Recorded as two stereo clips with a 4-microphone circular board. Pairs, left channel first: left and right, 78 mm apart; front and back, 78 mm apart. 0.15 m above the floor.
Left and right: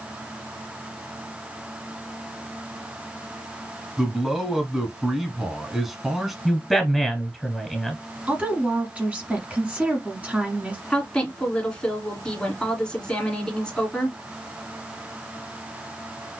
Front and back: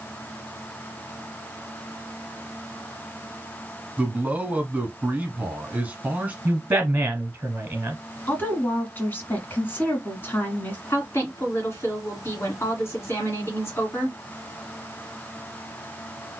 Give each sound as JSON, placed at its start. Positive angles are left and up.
{"t": 4.0, "sound": "a man speaking", "azimuth_deg": -170, "distance_m": 1.1}
{"t": 6.5, "sound": "a man speaking", "azimuth_deg": -175, "distance_m": 1.0}
{"t": 8.3, "sound": "a woman speaking", "azimuth_deg": -35, "distance_m": 1.4}
{"t": 10.9, "sound": "a woman speaking", "azimuth_deg": 20, "distance_m": 1.8}